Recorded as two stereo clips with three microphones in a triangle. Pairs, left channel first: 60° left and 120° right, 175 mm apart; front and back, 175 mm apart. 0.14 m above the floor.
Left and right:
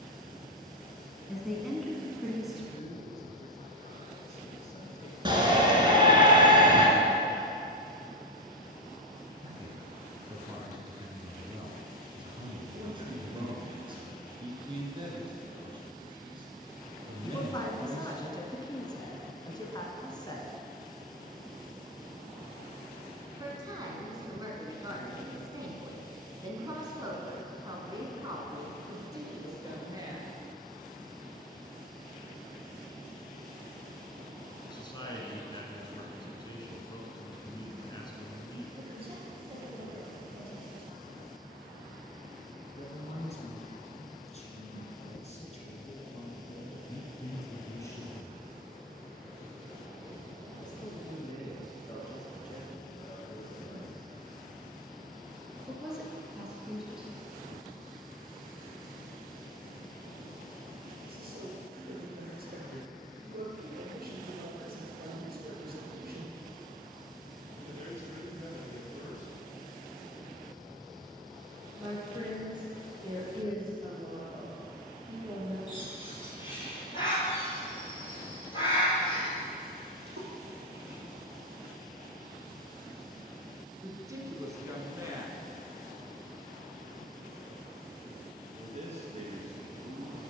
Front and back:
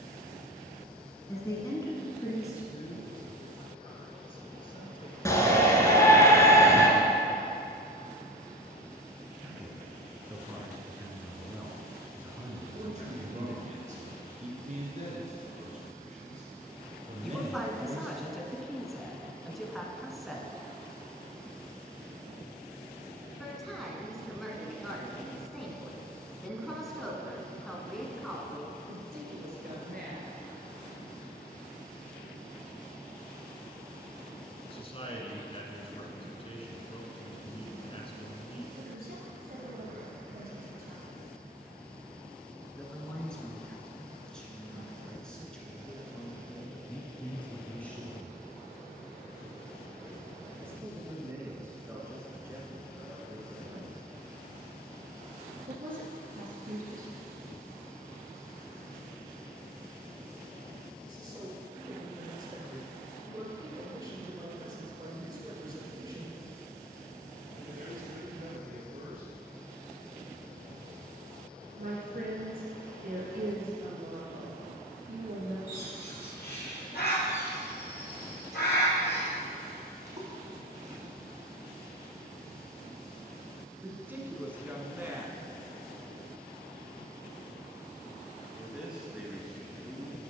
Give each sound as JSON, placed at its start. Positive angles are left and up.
{"t": 1.3, "sound": "a woman speaking", "azimuth_deg": -30, "distance_m": 1.1}
{"t": 2.7, "sound": "a man speaking", "azimuth_deg": 45, "distance_m": 1.5}
{"t": 5.2, "sound": "a shout", "azimuth_deg": -65, "distance_m": 1.7}
{"t": 9.4, "sound": "a man speaking", "azimuth_deg": -115, "distance_m": 1.5}
{"t": 12.7, "sound": "a man speaking", "azimuth_deg": -170, "distance_m": 2.0}
{"t": 17.2, "sound": "a man speaking", "azimuth_deg": 90, "distance_m": 1.1}
{"t": 23.4, "sound": "a woman speaking", "azimuth_deg": -90, "distance_m": 1.5}
{"t": 28.9, "sound": "a woman speaking", "azimuth_deg": 175, "distance_m": 2.0}
{"t": 34.7, "sound": "a man speaking", "azimuth_deg": 20, "distance_m": 1.3}
{"t": 38.8, "sound": "a woman speaking", "azimuth_deg": -170, "distance_m": 3.0}
{"t": 42.8, "sound": "a man speaking", "azimuth_deg": 85, "distance_m": 1.7}
{"t": 46.9, "sound": "a man speaking", "azimuth_deg": 65, "distance_m": 1.1}
{"t": 50.6, "sound": "a man speaking", "azimuth_deg": 105, "distance_m": 1.6}
{"t": 55.7, "sound": "a woman speaking", "azimuth_deg": 155, "distance_m": 2.0}
{"t": 61.0, "sound": "a man speaking", "azimuth_deg": -115, "distance_m": 2.5}
{"t": 67.6, "sound": "a man speaking", "azimuth_deg": -160, "distance_m": 2.5}
{"t": 71.8, "sound": "a woman speaking", "azimuth_deg": 180, "distance_m": 3.0}
{"t": 75.7, "sound": "a bird", "azimuth_deg": 0, "distance_m": 2.5}
{"t": 80.1, "sound": "a splash", "azimuth_deg": -135, "distance_m": 3.0}
{"t": 83.8, "sound": "a woman speaking", "azimuth_deg": -130, "distance_m": 1.2}
{"t": 88.6, "sound": "a man speaking", "azimuth_deg": -95, "distance_m": 2.0}